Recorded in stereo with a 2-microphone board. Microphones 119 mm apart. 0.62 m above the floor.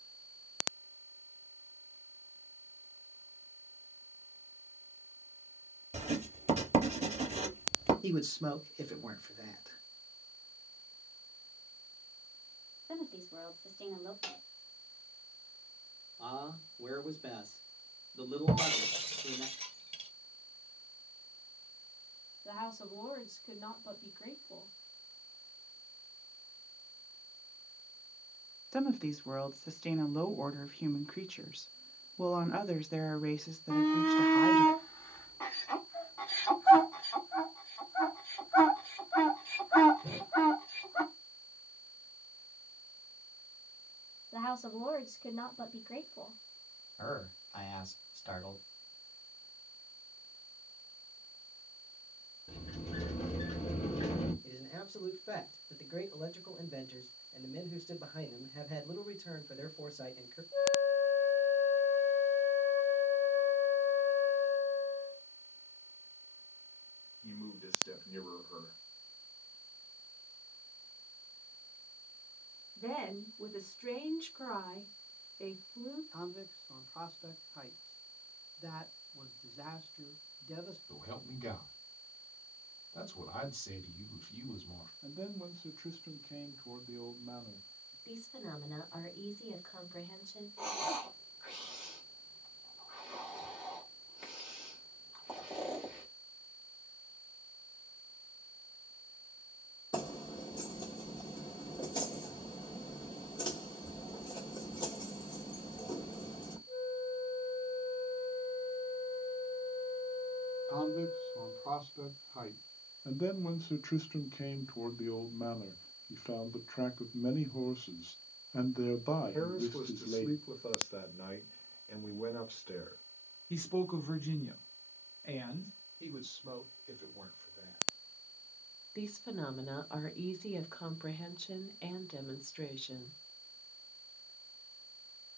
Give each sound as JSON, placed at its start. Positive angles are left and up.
{"t": 5.9, "sound": "writing", "side_deg": -65, "distance_m": 0.6}
{"t": 8.0, "sound": "a man speaking", "side_deg": -25, "distance_m": 0.5}
{"t": 12.9, "sound": "a woman speaking", "side_deg": -35, "distance_m": 0.9}
{"t": 14.2, "sound": "a snare drum", "side_deg": 5, "distance_m": 1.0}
{"t": 16.2, "sound": "a man speaking", "side_deg": -15, "distance_m": 1.1}
{"t": 18.5, "sound": "breaking glass", "side_deg": -60, "distance_m": 1.0}
{"t": 22.4, "sound": "a woman speaking", "side_deg": 30, "distance_m": 1.0}
{"t": 28.7, "sound": "a woman speaking", "side_deg": -5, "distance_m": 0.5}
{"t": 33.7, "sound": "a shout", "side_deg": 15, "distance_m": 0.7}
{"t": 40.0, "sound": "a thud", "side_deg": -10, "distance_m": 1.3}
{"t": 44.3, "sound": "a woman speaking", "side_deg": 30, "distance_m": 0.6}
{"t": 47.0, "sound": "a man speaking", "side_deg": 50, "distance_m": 1.6}
{"t": 52.5, "sound": "a sliding door", "side_deg": 70, "distance_m": 0.6}
{"t": 54.4, "sound": "a man speaking", "side_deg": 20, "distance_m": 1.2}
{"t": 60.5, "sound": "a flute", "side_deg": 60, "distance_m": 1.3}
{"t": 67.2, "sound": "a man speaking", "side_deg": 35, "distance_m": 1.5}
{"t": 72.8, "sound": "a woman speaking", "side_deg": 15, "distance_m": 1.3}
{"t": 76.1, "sound": "a man speaking", "side_deg": 0, "distance_m": 0.9}
{"t": 80.9, "sound": "a man speaking", "side_deg": 50, "distance_m": 1.6}
{"t": 85.0, "sound": "a man speaking", "side_deg": -25, "distance_m": 0.9}
{"t": 88.0, "sound": "a woman speaking", "side_deg": 20, "distance_m": 1.3}
{"t": 90.6, "sound": "breathing", "side_deg": -5, "distance_m": 1.3}
{"t": 99.9, "sound": "keys jangling", "side_deg": 40, "distance_m": 1.0}
{"t": 106.7, "sound": "a flute", "side_deg": 50, "distance_m": 0.6}
{"t": 110.7, "sound": "a man speaking", "side_deg": -35, "distance_m": 1.1}
{"t": 113.0, "sound": "a man speaking", "side_deg": 25, "distance_m": 0.6}
{"t": 119.3, "sound": "a man speaking", "side_deg": 15, "distance_m": 0.7}
{"t": 123.5, "sound": "a man speaking", "side_deg": 20, "distance_m": 0.8}
{"t": 126.0, "sound": "a man speaking", "side_deg": -30, "distance_m": 1.1}
{"t": 128.9, "sound": "a woman speaking", "side_deg": 10, "distance_m": 0.7}